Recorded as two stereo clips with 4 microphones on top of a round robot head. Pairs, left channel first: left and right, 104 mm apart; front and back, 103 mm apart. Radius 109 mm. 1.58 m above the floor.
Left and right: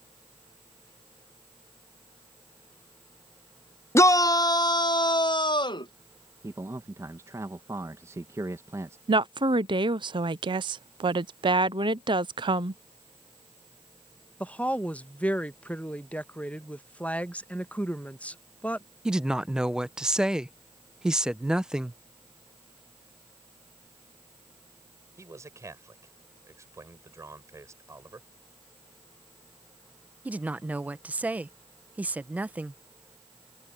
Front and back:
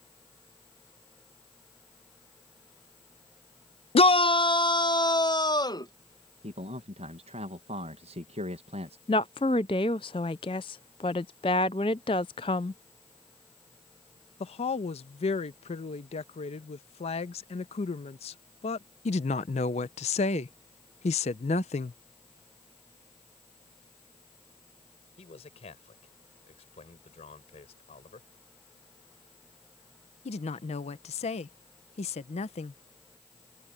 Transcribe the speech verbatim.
Goal! People oftentimes travel far to see curious plants. Not for a day or so, I guess, but it's bad when it does come. The hall was very prettily decorated with flags and accoutrements, but he did not know what to say. He said nothing. He was a Catholic, explained the drawn-faced Oliver. He did not know what to say. He said nothing.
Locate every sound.
4.0 s a shout: 25° left; by 5.9 s 50° left
6.4 s a man speaking: 160° right
9.1 s a woman speaking: 50° right
14.4 s a woman speaking: 15° left
19.1 s a woman speaking: 5° right
25.2 s a man speaking: 30° right
30.2 s a woman speaking: 15° right